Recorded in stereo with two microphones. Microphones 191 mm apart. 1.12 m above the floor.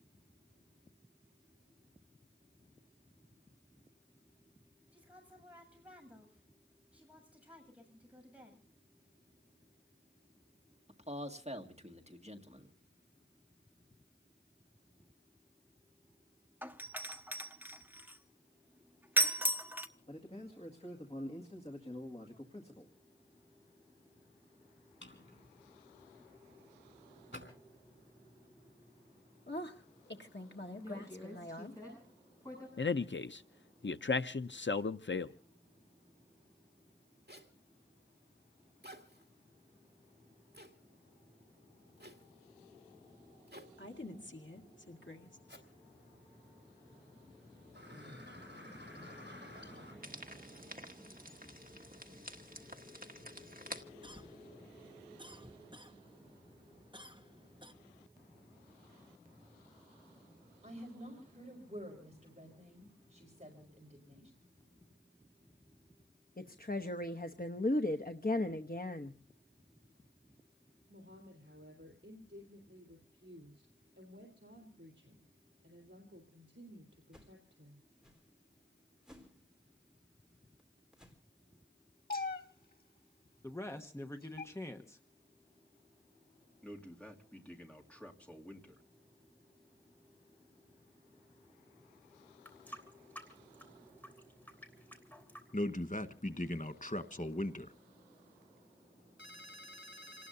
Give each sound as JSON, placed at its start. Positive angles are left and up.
{"t": 4.9, "sound": "a woman speaking", "side_deg": -5, "distance_m": 7.5}
{"t": 10.9, "sound": "a man speaking", "side_deg": -35, "distance_m": 1.9}
{"t": 16.6, "sound": "a doorbell", "side_deg": -10, "distance_m": 1.0}
{"t": 20.1, "sound": "a man speaking", "side_deg": 35, "distance_m": 2.0}
{"t": 25.0, "sound": "a drawer", "side_deg": 80, "distance_m": 4.5}
{"t": 29.5, "sound": "a woman speaking", "side_deg": 65, "distance_m": 1.7}
{"t": 30.8, "sound": "a woman speaking", "side_deg": 15, "distance_m": 8.0}
{"t": 32.8, "sound": "a man speaking", "side_deg": 75, "distance_m": 0.5}
{"t": 37.3, "sound": "a zipper", "side_deg": -60, "distance_m": 2.0}
{"t": 43.8, "sound": "a woman speaking", "side_deg": 80, "distance_m": 1.8}
{"t": 45.5, "sound": "a whoosh", "side_deg": -70, "distance_m": 3.5}
{"t": 47.7, "sound": "a bird", "side_deg": -60, "distance_m": 8.5}
{"t": 50.0, "sound": "frying", "side_deg": -50, "distance_m": 1.4}
{"t": 54.0, "sound": "a cough", "side_deg": -25, "distance_m": 1.1}
{"t": 60.6, "sound": "a woman speaking", "side_deg": -35, "distance_m": 5.0}
{"t": 66.4, "sound": "a woman speaking", "side_deg": 50, "distance_m": 0.9}
{"t": 70.9, "sound": "a woman speaking", "side_deg": -85, "distance_m": 3.5}
{"t": 77.1, "sound": "a whoosh", "side_deg": -5, "distance_m": 4.0}
{"t": 82.1, "sound": "a cat meowing", "side_deg": 50, "distance_m": 1.3}
{"t": 83.4, "sound": "a man speaking", "side_deg": 15, "distance_m": 1.1}
{"t": 86.6, "sound": "a man speaking", "side_deg": 5, "distance_m": 2.5}
{"t": 92.5, "sound": "a running tap", "side_deg": 10, "distance_m": 3.0}
{"t": 95.5, "sound": "a man speaking", "side_deg": 40, "distance_m": 1.1}
{"t": 99.2, "sound": "a ringtone", "side_deg": 85, "distance_m": 5.5}